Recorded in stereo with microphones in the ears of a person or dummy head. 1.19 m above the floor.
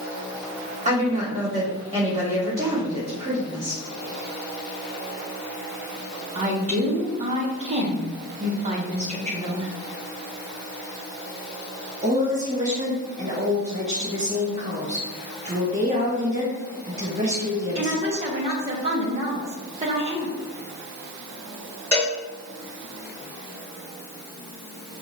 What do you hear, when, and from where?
0.8 s a woman speaking: 25° right (ahead or behind), 1.8 m
6.3 s a woman speaking: 30° right (ahead or behind), 1.2 m
12.0 s a woman speaking: 30° right (ahead or behind), 1.8 m
17.8 s a woman speaking: 25° right (ahead or behind), 0.9 m
21.9 s a cowbell: 20° left (ahead or behind), 1.9 m